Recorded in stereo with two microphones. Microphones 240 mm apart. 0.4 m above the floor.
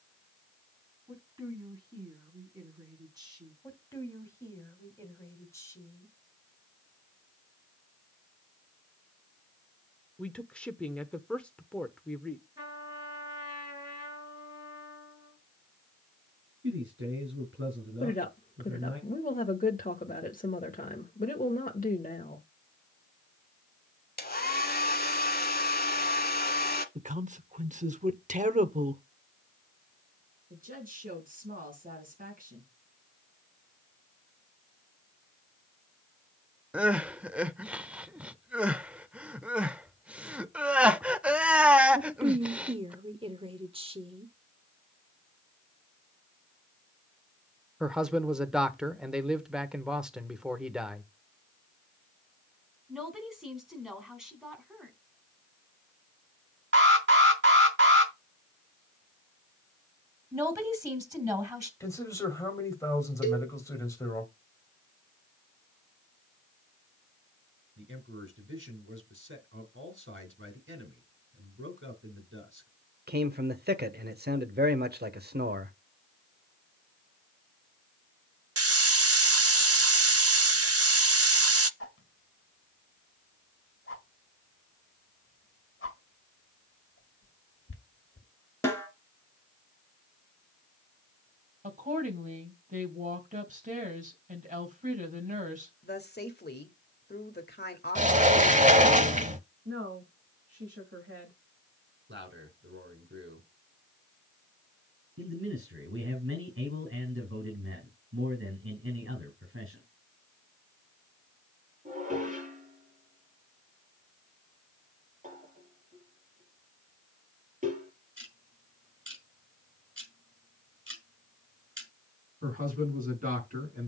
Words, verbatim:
"What do you hear?" reiterated she. "What do you hear?" reiterated she. We took shipping at the first port we reached. These days were pleasant enough. Put it up. Put it up. We will have a good talk about it some other time, but it will not do now. The consequences were terrible. The judge showed small satisfaction. "What do you hear?" reiterated she. Her husband was a doctor, and they lived back in Boston before he died. Nobody seems to know how she got hurt. Nobody seems to know how she... Consider, sir, how many thousands of medical students there are. The Emperor's division was beset on all sides by the enemy and broke up in the dusk. Came from the thicket, and it sounded very much like a snore. Accordingly, they walked upstairs, and Elfrida, the nurse, thus safely through the kind office. No, she shook her head. Louder, the roaring grew. In the ministry, we have many able and devoted men, more than in any other profession. Her husband was a doctor, and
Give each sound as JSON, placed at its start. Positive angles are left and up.
{"t": 1.1, "sound": "a woman speaking", "side_deg": -15, "distance_m": 3.5}
{"t": 3.6, "sound": "a woman speaking", "side_deg": 10, "distance_m": 2.5}
{"t": 10.2, "sound": "a woman speaking", "side_deg": 5, "distance_m": 0.7}
{"t": 12.6, "sound": "a trumpet", "side_deg": -15, "distance_m": 5.0}
{"t": 16.6, "sound": "a man speaking", "side_deg": -55, "distance_m": 4.0}
{"t": 18.0, "sound": "a woman speaking", "side_deg": 35, "distance_m": 1.0}
{"t": 24.2, "sound": "a hair dryer", "side_deg": 40, "distance_m": 0.9}
{"t": 26.9, "sound": "a man speaking", "side_deg": -30, "distance_m": 0.8}
{"t": 30.5, "sound": "a woman speaking", "side_deg": -35, "distance_m": 3.5}
{"t": 36.7, "sound": "crying", "side_deg": -5, "distance_m": 0.5}
{"t": 42.0, "sound": "a woman speaking", "side_deg": -20, "distance_m": 0.9}
{"t": 47.8, "sound": "a man speaking", "side_deg": -5, "distance_m": 1.0}
{"t": 52.9, "sound": "a woman speaking", "side_deg": 0, "distance_m": 3.0}
{"t": 56.7, "sound": "an alarm", "side_deg": -55, "distance_m": 3.0}
{"t": 60.3, "sound": "a woman speaking", "side_deg": -15, "distance_m": 2.5}
{"t": 61.8, "sound": "a man speaking", "side_deg": 15, "distance_m": 2.5}
{"t": 63.2, "sound": "a cowbell", "side_deg": -30, "distance_m": 5.0}
{"t": 67.8, "sound": "a man speaking", "side_deg": -55, "distance_m": 3.0}
{"t": 73.1, "sound": "a man speaking", "side_deg": -40, "distance_m": 1.0}
{"t": 78.6, "sound": "a hiss", "side_deg": -75, "distance_m": 0.5}
{"t": 81.8, "sound": "a whoosh", "side_deg": 60, "distance_m": 1.9}
{"t": 88.6, "sound": "a snare drum", "side_deg": 10, "distance_m": 2.5}
{"t": 91.6, "sound": "a woman speaking", "side_deg": -30, "distance_m": 2.5}
{"t": 95.8, "sound": "a woman speaking", "side_deg": 45, "distance_m": 1.5}
{"t": 98.0, "sound": "a sliding door", "side_deg": -30, "distance_m": 0.8}
{"t": 99.7, "sound": "a woman speaking", "side_deg": -50, "distance_m": 2.5}
{"t": 102.1, "sound": "a man speaking", "side_deg": -50, "distance_m": 3.5}
{"t": 105.2, "sound": "a man speaking", "side_deg": -60, "distance_m": 3.0}
{"t": 111.8, "sound": "dishes clattering", "side_deg": -30, "distance_m": 5.5}
{"t": 118.2, "sound": "ticking", "side_deg": -55, "distance_m": 4.0}
{"t": 122.4, "sound": "a man speaking", "side_deg": -35, "distance_m": 4.5}